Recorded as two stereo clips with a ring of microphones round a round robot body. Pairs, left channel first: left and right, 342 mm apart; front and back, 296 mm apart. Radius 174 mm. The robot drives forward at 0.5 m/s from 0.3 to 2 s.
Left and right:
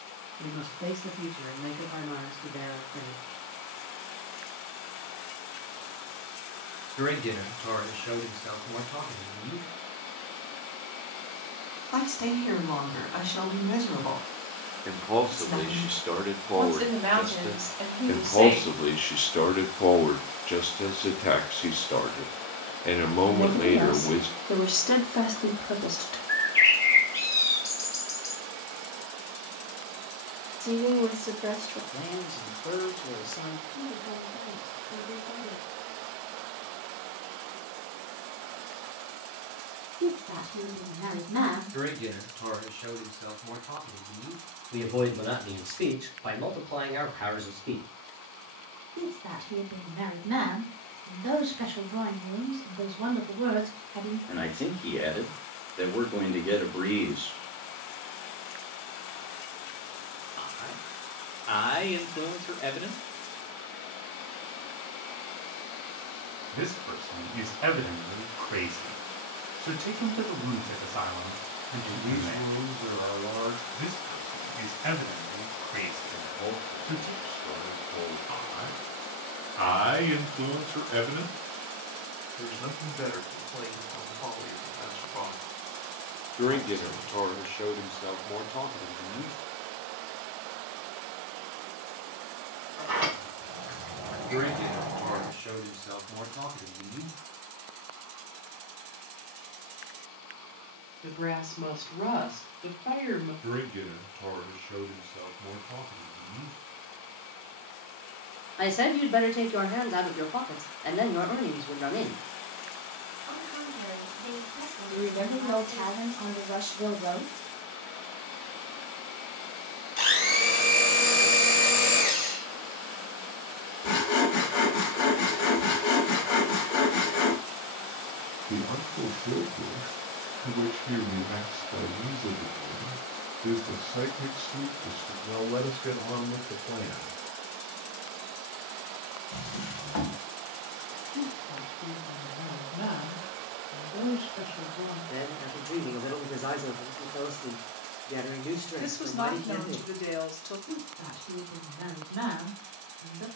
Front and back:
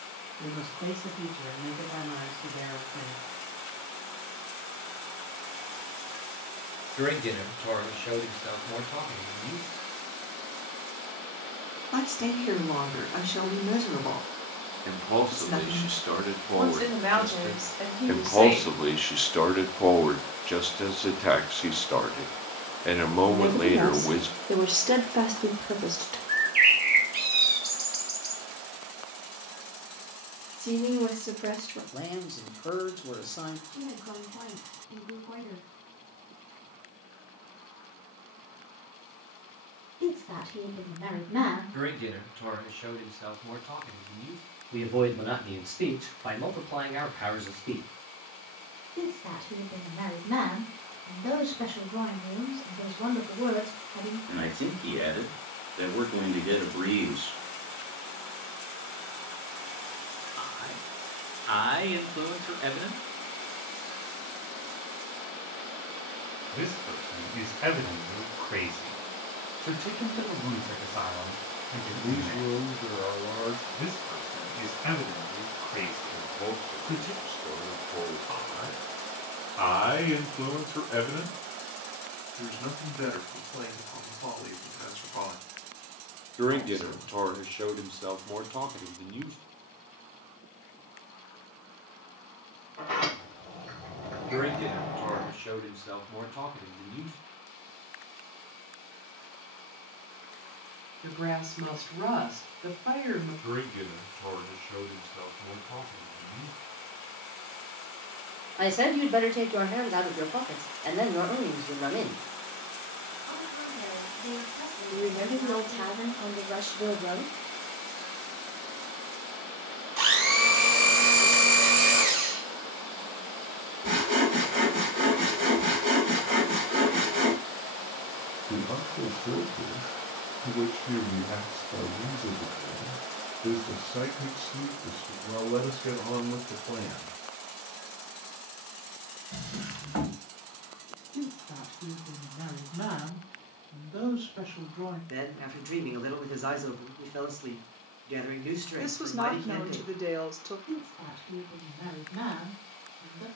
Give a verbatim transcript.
We must face the future and make up our minds to bear our fate. During dinner, Torrens showed himself more talkative than usual. If I stay here longer, I shall be miserable. Impulsively, she started forward. Once in the mountains, and he Impulsively, she started forward just as the taxi started, and a moment later, whiz. They were steadfastly purposed. Teeming with suppressed lambs and birds were assigned. He thought he was a married man. During dinner, Torrens showed himself more talkative than usual. We avoid monotony in speech by multiplying our powers of speech. If that he had been a married man, in those special drawing rooms and those wonderful words had been... And I think, he added, that we're going to get a breeze. I? I influence her evidence? This person is evidently crazy. So take him to the lunatic asylum and to these rooms there are large. This person is evidently crazy. Impulsive. So take started forward. I? I influence her evidence? There's nothing better for playing upon folly of the passerby. During dinner, Torrens showed himself more talkative than usual. During dinner, Torrens showed himself more talkative than usual. The grass must rust, the fire must... During dinner, Torrens showed himself more talkative than usual. I said you'd better take your hands out of your pockets, and then your earnings would run in. On the contrary, they impressed me. Do you remember the old tavern on the Rushville Road? The Artful Silkbush, which nearly acts by means of the dream, is the psychic sleep district. Well, let us get on with the plan. He thought he had been a married man, and those special drawings. Then, after dreaming a little with his eyes open, he fell asleep, gathering new strength. This was not known to the Dales till he thought he had been a married man, and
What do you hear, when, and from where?
0.4 s a man speaking: 80° right, 1.5 m; by 3.2 s 130° right, 1.6 m
7.0 s a man speaking: 50° left, 1.6 m
11.9 s a woman speaking: 60° left, 1.3 m
14.8 s a man speaking: 175° right, 0.9 m
16.6 s a woman speaking: 125° right, 1.1 m
18.1 s a man speaking: 90° left, 0.6 m
23.3 s a woman speaking: 120° left, 1.2 m
26.3 s a bird: 165° left, 0.7 m
30.6 s a woman speaking: 165° right, 1.0 m
31.9 s a man speaking: 60° left, 0.8 m
33.7 s a woman speaking: 140° right, 4 m
40.0 s a woman speaking: 120° right, 2.5 m
41.7 s a man speaking: 135° right, 2.5 m
44.7 s a man speaking: 130° right, 2 m
49.0 s a woman speaking: 115° right, 2.5 m
54.3 s a man speaking: 170° left, 1.3 m
60.4 s a man speaking: 150° left, 0.9 m
66.5 s a man speaking: 110° right, 2 m
71.8 s a man speaking: 115° right, 2.5 m
73.7 s a man speaking: 145° right, 3 m
76.1 s a man speaking: 100° left, 1.5 m
78.3 s a man speaking: 100° right, 1.5 m
82.4 s a man speaking: 175° left, 1.8 m
86.4 s a man speaking: 130° left, 0.7 m
92.8 s a sliding door: 115° right, 3 m
94.3 s a man speaking: 105° right, 1.4 m
101.0 s a woman speaking: 150° left, 1.6 m
103.4 s a man speaking: 155° right, 2.5 m
108.6 s a woman speaking: 125° left, 1.6 m
113.3 s a woman speaking: 125° right, 3 m
114.9 s a woman speaking: 115° right, 3 m
120.0 s a blender: 160° left, 1.1 m
123.8 s sawing: 115° left, 1.3 m
128.5 s a man speaking: 110° right, 2.5 m
135.2 s a man speaking: 140° right, 2.5 m
139.3 s a drawer: 135° left, 1.3 m
141.1 s a woman speaking: 150° right, 1.8 m
145.1 s a man speaking: 165° left, 1.1 m
148.8 s a woman speaking: 100° left, 1.0 m
150.7 s a woman speaking: 145° right, 2.5 m